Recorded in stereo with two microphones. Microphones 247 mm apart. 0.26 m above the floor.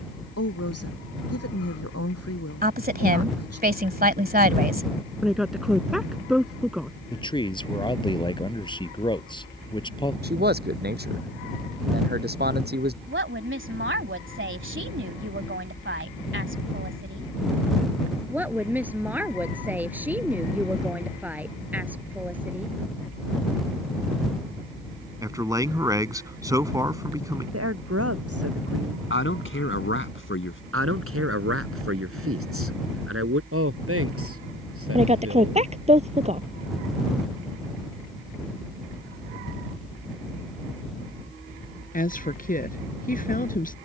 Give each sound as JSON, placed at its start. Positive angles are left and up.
{"t": 0.4, "sound": "a woman speaking", "side_deg": 75}
{"t": 2.6, "sound": "a woman speaking", "side_deg": -35}
{"t": 5.2, "sound": "a woman speaking", "side_deg": 0}
{"t": 7.1, "sound": "a man speaking", "side_deg": 20}
{"t": 10.2, "sound": "a man speaking", "side_deg": -40}
{"t": 13.1, "sound": "a woman speaking", "side_deg": -50}
{"t": 18.3, "sound": "a woman speaking", "side_deg": -5}
{"t": 25.2, "sound": "a man speaking", "side_deg": -15}
{"t": 27.5, "sound": "a woman speaking", "side_deg": -70}
{"t": 29.1, "sound": "a man speaking", "side_deg": 55}
{"t": 30.7, "sound": "a man speaking", "side_deg": -65}
{"t": 33.5, "sound": "a man speaking", "side_deg": -65}
{"t": 35.0, "sound": "a woman speaking", "side_deg": -25}
{"t": 41.9, "sound": "a woman speaking", "side_deg": 35}